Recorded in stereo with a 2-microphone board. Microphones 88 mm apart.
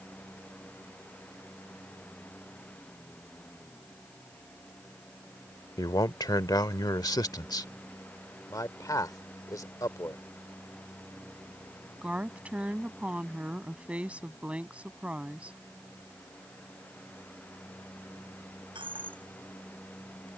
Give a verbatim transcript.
He won't turn down your assistance. My path is upward. Garth turned upon her a face of blank surprise.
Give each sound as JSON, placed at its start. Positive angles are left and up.
{"t": 5.8, "sound": "a man speaking", "side_deg": 45}
{"t": 8.5, "sound": "a man speaking", "side_deg": 40}
{"t": 12.0, "sound": "a woman speaking", "side_deg": -15}
{"t": 18.8, "sound": "a dropped coin", "side_deg": -65}